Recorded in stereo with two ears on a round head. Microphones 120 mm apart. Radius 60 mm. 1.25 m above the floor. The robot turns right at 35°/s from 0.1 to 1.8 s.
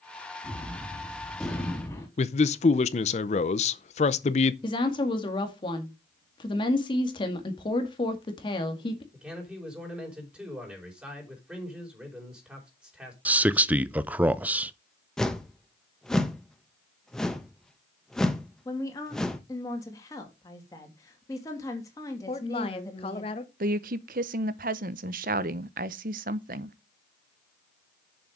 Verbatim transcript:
With this foolishness I rose, thrust the bead. His answer was a rough one, for the men seized him and poured forth the tale, heaping. The canopy was ornamented too on every side with fringes, ribbons, tufts, tassels. Sixty across. When we are in want of help, I said, we sometimes find it Port Lyons, Colorado. Though you keep kissing the peasants and shouting, I see something.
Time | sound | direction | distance
0.4 | a gunshot | 30° right | 3 m
2.2 | a man speaking | 55° left (ahead or behind) | 0.7 m
4.6 | a woman speaking | 35° left (ahead or behind) | 2 m
9.1 | a man speaking | 10° right (ahead or behind) | 4.5 m
13.2 | a man speaking | 10° right (ahead or behind) | 0.6 m
15.2 | a whoosh | 5° left (ahead or behind) | 1.0 m
18.6 | a woman speaking | 25° left (ahead or behind) | 2.5 m
22.3 | a woman speaking | 40° left (ahead or behind) | 1.4 m
23.6 | a woman speaking | 70° right (ahead or behind) | 0.9 m